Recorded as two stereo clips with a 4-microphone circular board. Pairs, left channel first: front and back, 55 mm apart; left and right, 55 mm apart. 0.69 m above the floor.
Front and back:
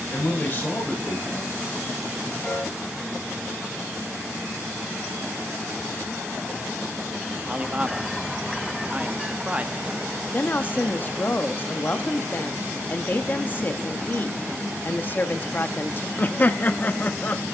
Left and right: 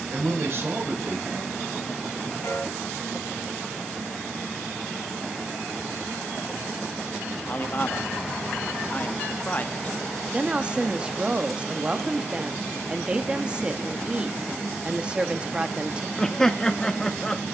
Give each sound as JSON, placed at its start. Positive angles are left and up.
{"t": 0.1, "sound": "a man speaking", "azimuth_deg": -50, "distance_m": 2.5}
{"t": 2.4, "sound": "a piano", "azimuth_deg": 60, "distance_m": 4.0}
{"t": 7.5, "sound": "a man speaking", "azimuth_deg": 125, "distance_m": 0.8}
{"t": 10.3, "sound": "a woman speaking", "azimuth_deg": -30, "distance_m": 0.9}
{"t": 16.2, "sound": "laughter", "azimuth_deg": 20, "distance_m": 0.6}